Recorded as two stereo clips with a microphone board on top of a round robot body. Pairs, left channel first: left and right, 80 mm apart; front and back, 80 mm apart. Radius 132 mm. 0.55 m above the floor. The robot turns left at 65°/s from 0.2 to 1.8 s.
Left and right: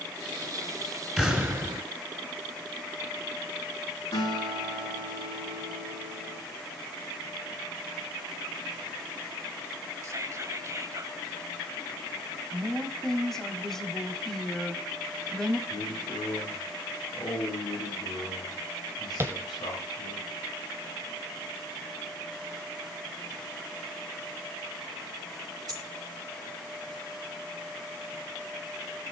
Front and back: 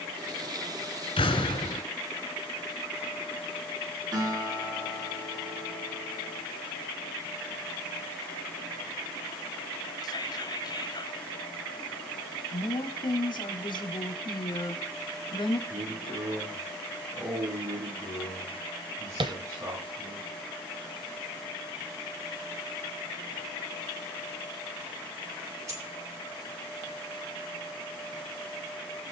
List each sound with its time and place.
1.2 s an explosion: straight ahead, 3 m; by 1.8 s 40° right, 3 m
4.1 s a guitar: 135° left, 9.5 m
10.0 s whispering: 40° right, 2.5 m
12.5 s a woman speaking: straight ahead, 1.5 m
15.7 s a man speaking: 130° left, 5.5 m
19.2 s tapping: 150° right, 0.6 m
25.7 s a dropped coin: 130° right, 4.5 m